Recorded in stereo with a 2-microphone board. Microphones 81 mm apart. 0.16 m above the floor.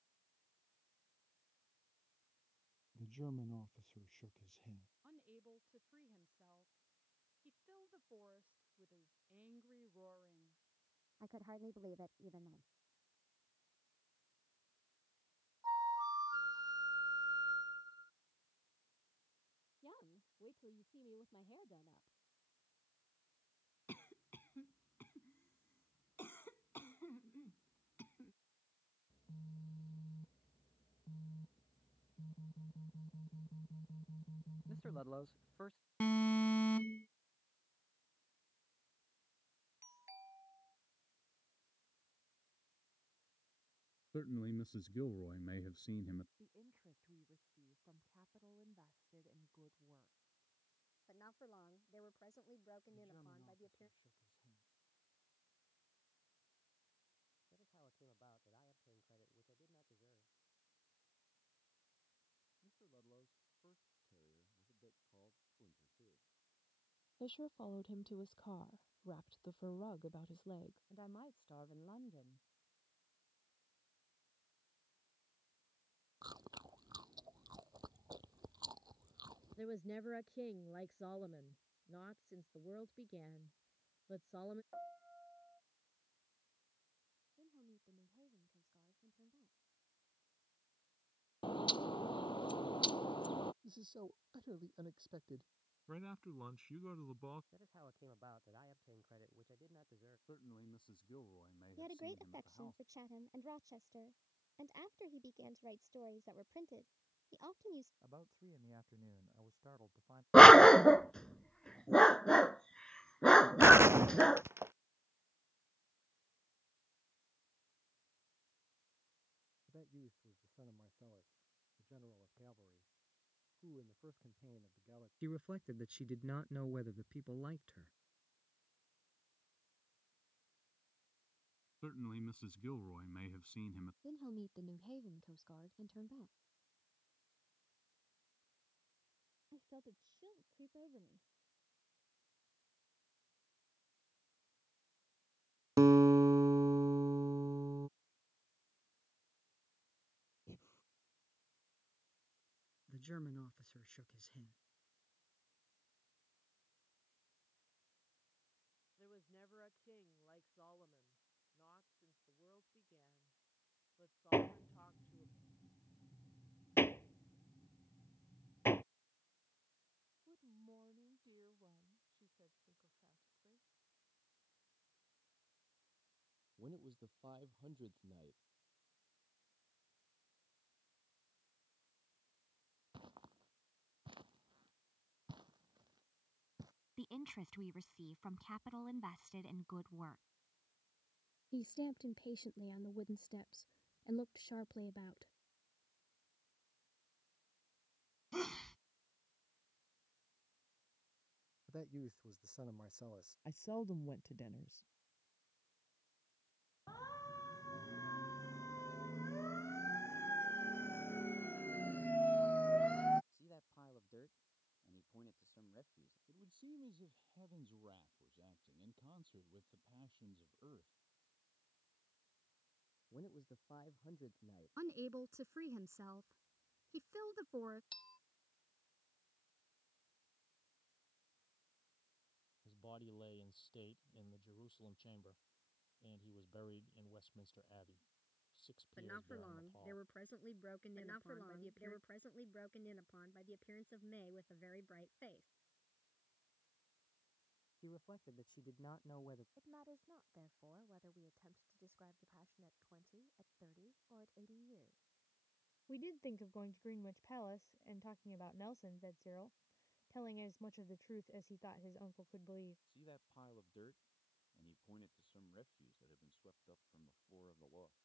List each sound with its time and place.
3.0 s a man speaking: 5° left (ahead or behind)
5.0 s a woman speaking: 15° right (ahead or behind)
11.2 s a woman speaking: 45° right (ahead or behind)
15.6 s a flute: 50° right (ahead or behind)
19.8 s a woman speaking: 80° left
23.9 s a cough: 25° left (ahead or behind)
29.1 s a phone buzzing: 70° left (ahead or behind)
34.7 s a man speaking: 5° left (ahead or behind)
36.0 s an alarm: 20° left (ahead or behind)
39.8 s a doorbell: 35° right (ahead or behind)
44.1 s a man speaking: 55° left (ahead or behind)
46.4 s a woman speaking: 20° right (ahead or behind)
51.1 s a woman speaking: 45° left (ahead or behind)
52.9 s a man speaking: 80° left
57.5 s a man speaking: 85° left
62.6 s a man speaking: 75° left (ahead or behind)
67.2 s a woman speaking: 75° left (ahead or behind)
70.9 s a woman speaking: 85° left
76.2 s chewing: 50° right (ahead or behind)
79.6 s a woman speaking: centre (ahead or behind)
84.7 s a piano: 10° right (ahead or behind)
87.4 s a woman speaking: 45° right (ahead or behind)
91.4 s a bird: 80° left
93.6 s a man speaking: 65° right (ahead or behind)
95.9 s a man speaking: 10° right (ahead or behind)
97.5 s a man speaking: 55° right (ahead or behind)
100.3 s a man speaking: 75° left (ahead or behind)
101.8 s a woman speaking: 45° right (ahead or behind)
108.0 s a man speaking: 50° right (ahead or behind)
110.3 s a dog barking: 10° left (ahead or behind)
113.6 s a gunshot: 30° right (ahead or behind)
119.7 s a man speaking: 25° right (ahead or behind)
125.2 s a man speaking: 15° right (ahead or behind)
131.8 s a man speaking: 15° left (ahead or behind)
134.0 s a woman speaking: 5° left (ahead or behind)
139.5 s a woman speaking: 60° right (ahead or behind)
145.8 s a guitar: 45° right (ahead or behind)
150.5 s breathing: 30° left (ahead or behind)
152.9 s a man speaking: 10° left (ahead or behind)
159.0 s a woman speaking: 20° left (ahead or behind)
164.3 s hammering: 30° left (ahead or behind)
170.3 s a woman speaking: 60° right (ahead or behind)
176.6 s a man speaking: 75° right (ahead or behind)
182.9 s footsteps: 75° right (ahead or behind); by 186.7 s 45° right (ahead or behind)
187.0 s a woman speaking: 5° right (ahead or behind)
191.5 s a woman speaking: 60° left (ahead or behind)
198.3 s a sneeze: 5° left (ahead or behind)
201.7 s a man speaking: 10° right (ahead or behind)
203.4 s a woman speaking: 30° left (ahead or behind)
206.9 s a siren: 45° left (ahead or behind); by 213.2 s 15° left (ahead or behind)
213.3 s a man speaking: 35° left (ahead or behind)
216.3 s a man speaking: 70° right (ahead or behind)
223.1 s a man speaking: 65° left (ahead or behind)
224.8 s a woman speaking: 35° right (ahead or behind)
227.9 s a bell: 80° left
232.7 s a man speaking: 75° left (ahead or behind)
239.0 s a woman speaking: 20° left (ahead or behind)
241.0 s a woman speaking: 20° left (ahead or behind)
247.8 s a man speaking: 65° left (ahead or behind)
249.6 s a woman speaking: 25° right (ahead or behind)
255.9 s a woman speaking: 40° left (ahead or behind)
262.9 s a man speaking: 85° left